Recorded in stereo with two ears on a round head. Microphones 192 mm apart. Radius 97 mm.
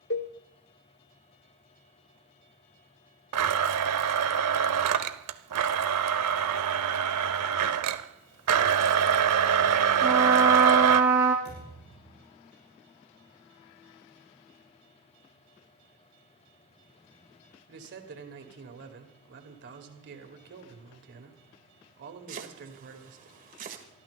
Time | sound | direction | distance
0.1 | a cowbell | 55° left (ahead or behind) | 1.0 m
3.3 | a blender | 85° right | 0.7 m
10.0 | a trumpet | 15° right (ahead or behind) | 3 m
11.4 | a thud | 50° left (ahead or behind) | 8.5 m
17.7 | a man speaking | 60° right (ahead or behind) | 2.5 m
22.3 | chopping | 40° right (ahead or behind) | 1.7 m